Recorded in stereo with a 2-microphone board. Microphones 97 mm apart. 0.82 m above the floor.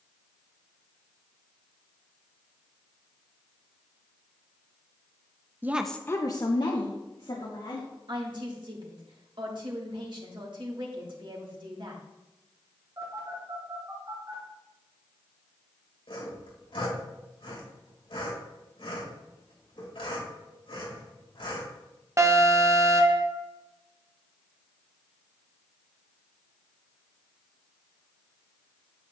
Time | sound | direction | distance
5.6 | a woman speaking | 25° right (ahead or behind) | 0.6 m
8.1 | a woman speaking | 55° right (ahead or behind) | 1.6 m
13.0 | a phone buzzing | 40° right (ahead or behind) | 3.5 m
16.1 | sawing | 70° left (ahead or behind) | 2 m
22.2 | an alarm | 35° right (ahead or behind) | 0.9 m